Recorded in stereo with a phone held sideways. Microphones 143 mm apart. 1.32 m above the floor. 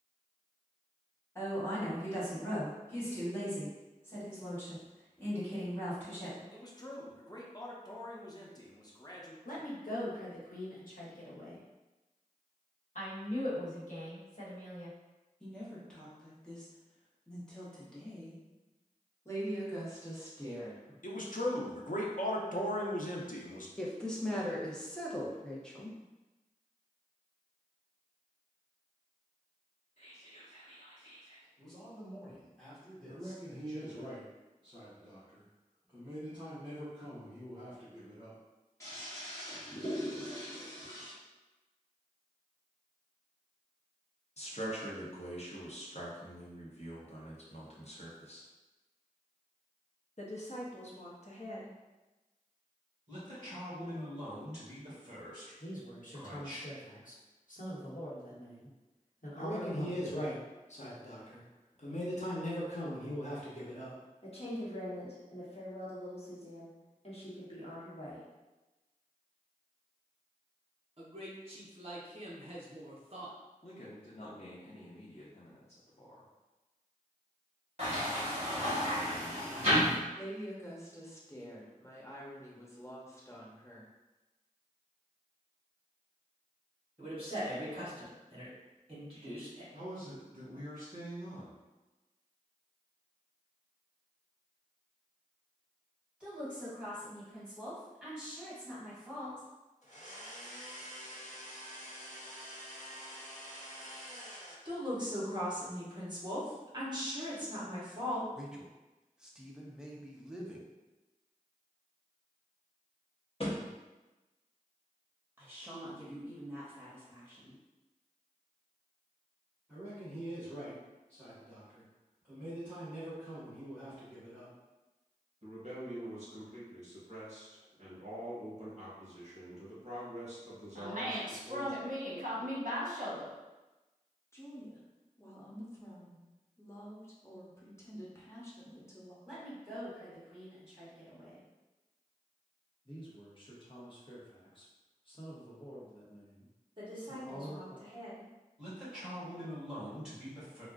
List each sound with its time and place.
1.4 s a woman speaking: 15° left (ahead or behind), 1.4 m
6.5 s a man speaking: 30° left (ahead or behind), 0.5 m
9.4 s a woman speaking: 80° left, 0.8 m
12.9 s a woman speaking: 60° left (ahead or behind), 1.1 m
15.4 s a woman speaking: 5° left (ahead or behind), 0.9 m
19.2 s a woman speaking: 20° left (ahead or behind), 1.0 m
21.0 s a man speaking: 70° left (ahead or behind), 0.5 m
23.8 s a woman speaking: 5° left (ahead or behind), 0.6 m
30.0 s whispering: 45° left (ahead or behind), 0.7 m
31.6 s a man speaking: centre (ahead or behind), 1.6 m
33.1 s a man speaking: 30° right (ahead or behind), 0.8 m
38.8 s a toilet flushing: 20° left (ahead or behind), 1.1 m
44.4 s a man speaking: 50° left (ahead or behind), 0.8 m
50.2 s a woman speaking: 50° left (ahead or behind), 0.6 m
53.1 s a man speaking: 55° right (ahead or behind), 2.0 m
55.6 s a man speaking: 65° left (ahead or behind), 1.0 m
59.4 s a man speaking: 55° left (ahead or behind), 0.7 m
64.2 s a woman speaking: 45° left (ahead or behind), 1.0 m
71.0 s a man speaking: 45° right (ahead or behind), 0.7 m
73.6 s a man speaking: 50° left (ahead or behind), 0.6 m
77.8 s a sliding door: 50° right (ahead or behind), 1.2 m
80.2 s a woman speaking: 20° left (ahead or behind), 0.7 m
87.0 s a man speaking: 45° right (ahead or behind), 1.4 m
89.7 s a man speaking: 65° right (ahead or behind), 1.2 m
96.2 s a woman speaking: 10° right (ahead or behind), 1.9 m
99.8 s a blender: 55° left (ahead or behind), 1.0 m
104.7 s a woman speaking: 30° right (ahead or behind), 0.9 m
108.3 s a man speaking: 5° right (ahead or behind), 0.5 m
113.4 s a thud: 40° left (ahead or behind), 0.8 m
115.4 s a woman speaking: 15° right (ahead or behind), 0.5 m
119.7 s a man speaking: 10° right (ahead or behind), 1.7 m
125.4 s a man speaking: 50° right (ahead or behind), 1.3 m
130.8 s a woman speaking: 65° right (ahead or behind), 1.0 m
134.3 s a woman speaking: 20° left (ahead or behind), 0.7 m
139.2 s a woman speaking: 5° right (ahead or behind), 1.9 m
142.8 s a man speaking: 35° left (ahead or behind), 0.8 m
146.8 s a woman speaking: 35° right (ahead or behind), 1.0 m
148.6 s a man speaking: 5° right (ahead or behind), 1.6 m